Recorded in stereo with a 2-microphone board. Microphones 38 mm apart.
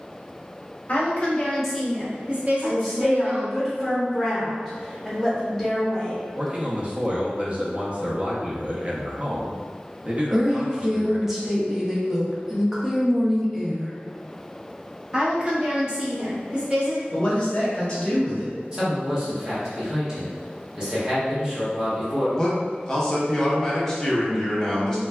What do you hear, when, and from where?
0.9 s a woman speaking: 40° left (ahead or behind), 0.9 m; by 3.6 s 70° right (ahead or behind), 1.3 m
2.6 s a woman speaking: centre (ahead or behind), 0.8 m
6.4 s a man speaking: 35° right (ahead or behind), 0.6 m
10.3 s a woman speaking: 10° right (ahead or behind), 0.6 m
15.1 s a woman speaking: 25° right (ahead or behind), 0.8 m
17.1 s a man speaking: 25° left (ahead or behind), 1.0 m
18.7 s a man speaking: 25° right (ahead or behind), 1.2 m
22.4 s a man speaking: 10° left (ahead or behind), 0.8 m